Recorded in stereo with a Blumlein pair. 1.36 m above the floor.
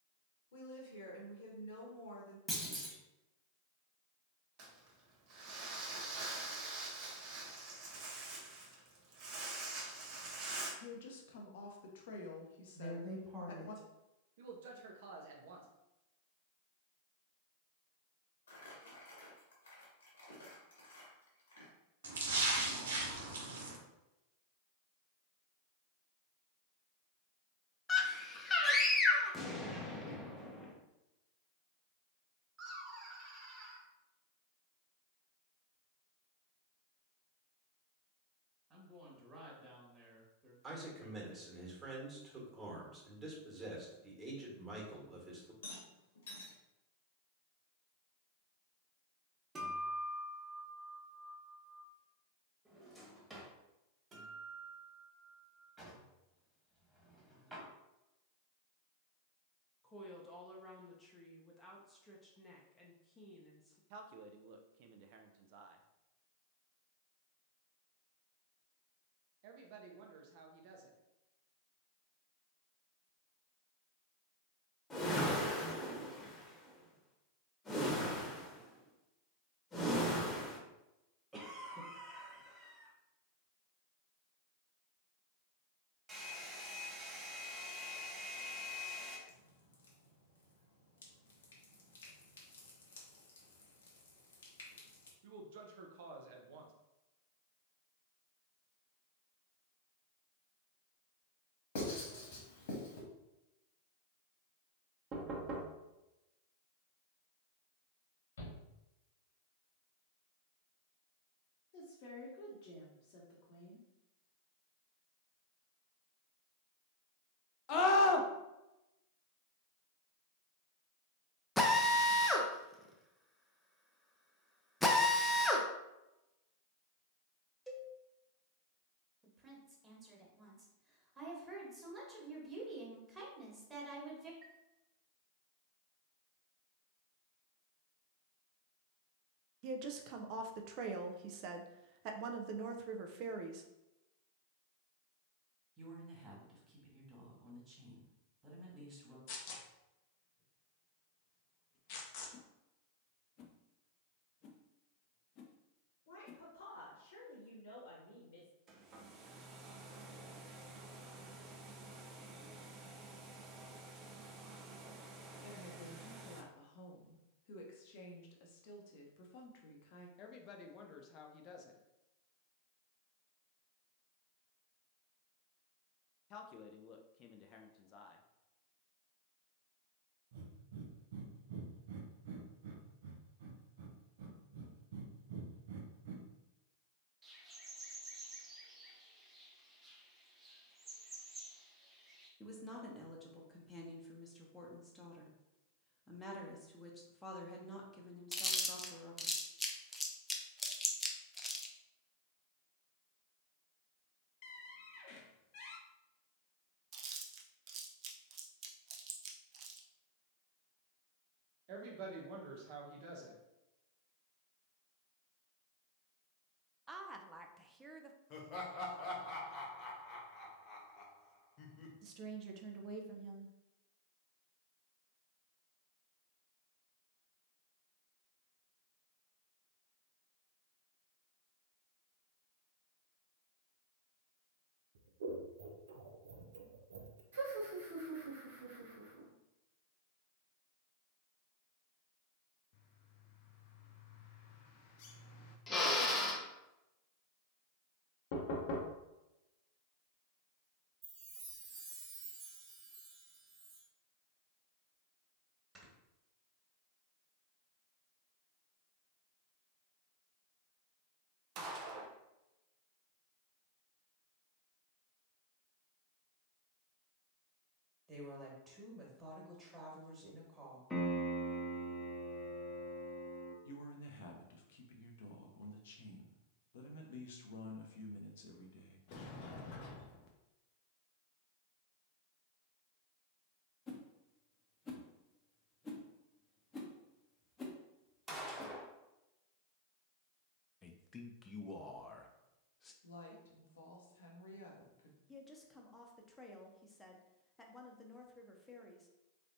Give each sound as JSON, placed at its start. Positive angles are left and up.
{"t": 0.5, "sound": "a woman speaking", "azimuth_deg": 60, "distance_m": 1.3}
{"t": 2.5, "sound": "a clunk", "azimuth_deg": 0, "distance_m": 1.4}
{"t": 4.6, "sound": "crumpling", "azimuth_deg": -40, "distance_m": 1.2}
{"t": 10.8, "sound": "a woman speaking", "azimuth_deg": 60, "distance_m": 0.8}
{"t": 12.8, "sound": "a woman speaking", "azimuth_deg": -20, "distance_m": 1.9}
{"t": 14.4, "sound": "a man speaking", "azimuth_deg": -55, "distance_m": 0.9}
{"t": 18.5, "sound": "crumpling", "azimuth_deg": 70, "distance_m": 1.5}
{"t": 22.0, "sound": "a splash", "azimuth_deg": -65, "distance_m": 0.8}
{"t": 27.9, "sound": "a scream", "azimuth_deg": 15, "distance_m": 0.6}
{"t": 29.3, "sound": "an explosion", "azimuth_deg": 10, "distance_m": 0.8}
{"t": 32.6, "sound": "laughter", "azimuth_deg": -25, "distance_m": 1.6}
{"t": 38.7, "sound": "a man speaking", "azimuth_deg": -25, "distance_m": 1.8}
{"t": 40.6, "sound": "a man speaking", "azimuth_deg": -20, "distance_m": 1.5}
{"t": 45.6, "sound": "a rattle", "azimuth_deg": 65, "distance_m": 1.4}
{"t": 49.5, "sound": "a guitar", "azimuth_deg": -15, "distance_m": 1.3}
{"t": 52.6, "sound": "a drawer", "azimuth_deg": -5, "distance_m": 1.4}
{"t": 54.1, "sound": "a guitar", "azimuth_deg": -25, "distance_m": 1.7}
{"t": 55.8, "sound": "a drawer", "azimuth_deg": 0, "distance_m": 1.5}
{"t": 59.8, "sound": "a woman speaking", "azimuth_deg": 10, "distance_m": 0.8}
{"t": 63.9, "sound": "a man speaking", "azimuth_deg": -45, "distance_m": 0.6}
{"t": 69.4, "sound": "a woman speaking", "azimuth_deg": -45, "distance_m": 0.8}
{"t": 74.9, "sound": "a whoosh", "azimuth_deg": 15, "distance_m": 1.2}
{"t": 81.3, "sound": "a cough", "azimuth_deg": -10, "distance_m": 1.0}
{"t": 86.1, "sound": "a hair dryer", "azimuth_deg": -15, "distance_m": 1.7}
{"t": 89.3, "sound": "dripping", "azimuth_deg": 65, "distance_m": 1.0}
{"t": 95.2, "sound": "a man speaking", "azimuth_deg": -55, "distance_m": 0.7}
{"t": 101.8, "sound": "writing", "azimuth_deg": 55, "distance_m": 1.5}
{"t": 105.1, "sound": "knocking", "azimuth_deg": -25, "distance_m": 1.2}
{"t": 108.4, "sound": "a shout", "azimuth_deg": 65, "distance_m": 1.5}
{"t": 111.7, "sound": "a woman speaking", "azimuth_deg": 50, "distance_m": 1.0}
{"t": 117.7, "sound": "a scream", "azimuth_deg": 40, "distance_m": 0.7}
{"t": 121.6, "sound": "a drill", "azimuth_deg": 5, "distance_m": 0.6}
{"t": 127.7, "sound": "a cowbell", "azimuth_deg": 0, "distance_m": 0.9}
{"t": 129.2, "sound": "a woman speaking", "azimuth_deg": -15, "distance_m": 1.5}
{"t": 134.4, "sound": "a chime", "azimuth_deg": -20, "distance_m": 1.9}
{"t": 139.6, "sound": "a woman speaking", "azimuth_deg": -40, "distance_m": 0.6}
{"t": 145.8, "sound": "a man speaking", "azimuth_deg": -20, "distance_m": 1.9}
{"t": 149.3, "sound": "tearing paper", "azimuth_deg": 45, "distance_m": 0.8}
{"t": 152.3, "sound": "a whoosh", "azimuth_deg": 35, "distance_m": 0.6}
{"t": 156.1, "sound": "a woman speaking", "azimuth_deg": 60, "distance_m": 1.3}
{"t": 158.7, "sound": "a hair dryer", "azimuth_deg": -30, "distance_m": 0.6}
{"t": 165.4, "sound": "a woman speaking", "azimuth_deg": 50, "distance_m": 0.9}
{"t": 170.2, "sound": "a woman speaking", "azimuth_deg": 35, "distance_m": 0.8}
{"t": 176.3, "sound": "a man speaking", "azimuth_deg": 35, "distance_m": 0.5}
{"t": 180.3, "sound": "breathing", "azimuth_deg": -55, "distance_m": 0.6}
{"t": 187.2, "sound": "a bird", "azimuth_deg": -15, "distance_m": 0.8}
{"t": 192.4, "sound": "a woman speaking", "azimuth_deg": 10, "distance_m": 0.9}
{"t": 198.3, "sound": "chewing", "azimuth_deg": 5, "distance_m": 0.6}
{"t": 204.4, "sound": "a squeak", "azimuth_deg": 45, "distance_m": 0.6}
{"t": 206.9, "sound": "chewing", "azimuth_deg": -35, "distance_m": 0.7}
{"t": 211.7, "sound": "a woman speaking", "azimuth_deg": -45, "distance_m": 1.2}
{"t": 216.9, "sound": "a woman speaking", "azimuth_deg": -15, "distance_m": 0.5}
{"t": 218.3, "sound": "laughter", "azimuth_deg": 35, "distance_m": 1.2}
{"t": 222.0, "sound": "a woman speaking", "azimuth_deg": -35, "distance_m": 0.7}
{"t": 234.9, "sound": "scissors", "azimuth_deg": -60, "distance_m": 0.6}
{"t": 237.3, "sound": "laughter", "azimuth_deg": -65, "distance_m": 0.9}
{"t": 242.7, "sound": "a bird", "azimuth_deg": 50, "distance_m": 0.6}
{"t": 245.7, "sound": "a drill", "azimuth_deg": 15, "distance_m": 0.7}
{"t": 248.3, "sound": "knocking", "azimuth_deg": 45, "distance_m": 0.9}
{"t": 251.0, "sound": "a chime", "azimuth_deg": -35, "distance_m": 1.2}
{"t": 255.8, "sound": "snoring", "azimuth_deg": -15, "distance_m": 1.7}
{"t": 261.6, "sound": "a gunshot", "azimuth_deg": -35, "distance_m": 0.7}
{"t": 268.1, "sound": "a woman speaking", "azimuth_deg": -20, "distance_m": 1.7}
{"t": 270.9, "sound": "a piano", "azimuth_deg": 5, "distance_m": 0.9}
{"t": 273.6, "sound": "a man speaking", "azimuth_deg": 60, "distance_m": 0.8}
{"t": 279.1, "sound": "a sliding door", "azimuth_deg": 45, "distance_m": 0.7}
{"t": 283.9, "sound": "a whoosh", "azimuth_deg": 15, "distance_m": 0.9}
{"t": 288.3, "sound": "a gunshot", "azimuth_deg": -10, "distance_m": 1.2}
{"t": 290.8, "sound": "a man speaking", "azimuth_deg": 15, "distance_m": 0.7}
{"t": 293.0, "sound": "a woman speaking", "azimuth_deg": 65, "distance_m": 0.9}
{"t": 295.3, "sound": "a woman speaking", "azimuth_deg": 10, "distance_m": 0.9}